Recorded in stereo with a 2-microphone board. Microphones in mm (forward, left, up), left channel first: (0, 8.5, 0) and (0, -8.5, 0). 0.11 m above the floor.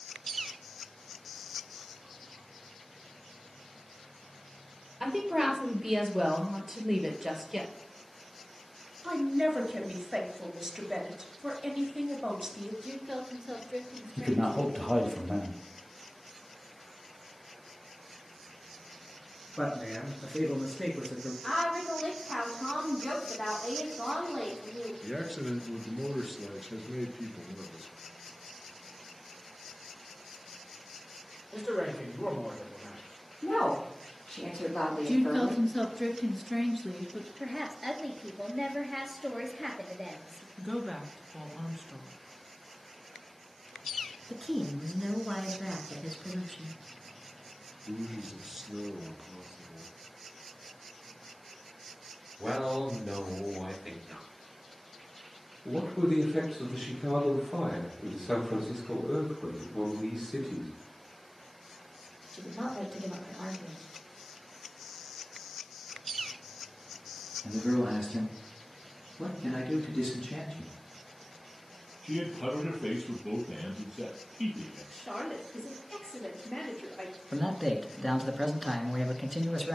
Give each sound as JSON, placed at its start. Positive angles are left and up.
{"t": 5.0, "sound": "a woman speaking", "side_deg": -10, "distance_m": 2.5}
{"t": 9.0, "sound": "a woman speaking", "side_deg": -30, "distance_m": 2.0}
{"t": 12.8, "sound": "a woman speaking", "side_deg": -45, "distance_m": 1.5}
{"t": 14.2, "sound": "a man speaking", "side_deg": 45, "distance_m": 2.5}
{"t": 19.6, "sound": "a man speaking", "side_deg": 30, "distance_m": 1.3}
{"t": 21.4, "sound": "a woman speaking", "side_deg": 60, "distance_m": 5.0}
{"t": 25.0, "sound": "a man speaking", "side_deg": 0, "distance_m": 1.3}
{"t": 31.5, "sound": "a man speaking", "side_deg": 10, "distance_m": 4.5}
{"t": 33.4, "sound": "a woman speaking", "side_deg": 75, "distance_m": 4.0}
{"t": 35.1, "sound": "a woman speaking", "side_deg": -5, "distance_m": 1.7}
{"t": 37.4, "sound": "a woman speaking", "side_deg": -15, "distance_m": 1.6}
{"t": 40.6, "sound": "a woman speaking", "side_deg": -10, "distance_m": 1.2}
{"t": 44.3, "sound": "a woman speaking", "side_deg": 5, "distance_m": 1.1}
{"t": 47.9, "sound": "a man speaking", "side_deg": -30, "distance_m": 1.2}
{"t": 52.4, "sound": "a man speaking", "side_deg": -30, "distance_m": 2.0}
{"t": 55.6, "sound": "a man speaking", "side_deg": 40, "distance_m": 3.0}
{"t": 62.3, "sound": "a woman speaking", "side_deg": 15, "distance_m": 3.0}
{"t": 67.4, "sound": "a man speaking", "side_deg": 55, "distance_m": 3.5}
{"t": 72.0, "sound": "a man speaking", "side_deg": -25, "distance_m": 2.0}
{"t": 74.9, "sound": "a woman speaking", "side_deg": 55, "distance_m": 2.5}
{"t": 77.3, "sound": "a man speaking", "side_deg": -20, "distance_m": 1.1}